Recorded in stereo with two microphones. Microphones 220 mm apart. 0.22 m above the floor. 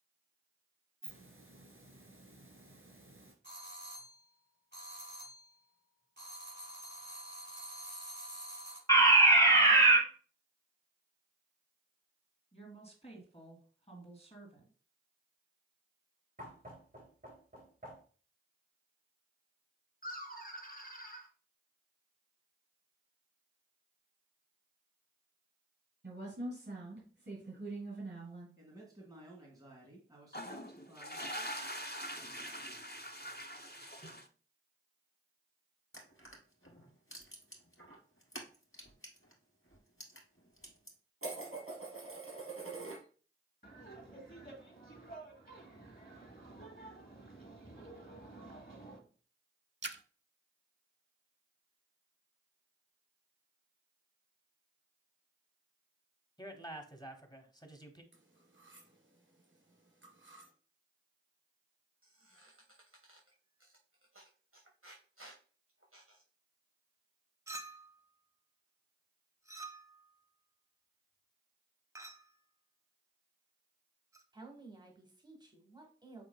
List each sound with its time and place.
1.0 s a hiss: 70° right (ahead or behind), 3 m
3.4 s a doorbell: 55° right (ahead or behind), 5.5 m
8.9 s a fire alarm: 15° left (ahead or behind), 2.5 m
12.5 s a woman speaking: 30° left (ahead or behind), 2.5 m
16.4 s knocking: 40° right (ahead or behind), 3.5 m
20.0 s laughter: 40° left (ahead or behind), 2.5 m
26.0 s a woman speaking: 50° right (ahead or behind), 2.5 m
28.6 s a man speaking: 15° right (ahead or behind), 1.7 m
30.3 s a toilet flushing: 45° left (ahead or behind), 0.6 m
35.9 s crushing: 70° left (ahead or behind), 1.6 m
41.2 s dishes clattering: 75° right (ahead or behind), 3 m
43.6 s laughter: 40° left (ahead or behind), 1.5 m
49.8 s a splash: 55° right (ahead or behind), 0.6 m
56.4 s a man speaking: 20° left (ahead or behind), 0.9 m
58.1 s cutlery clinking: 60° right (ahead or behind), 2.5 m
62.0 s a squeak: 70° right (ahead or behind), 3 m
67.5 s a clink: 15° right (ahead or behind), 0.8 m
74.3 s a woman speaking: 20° right (ahead or behind), 1.3 m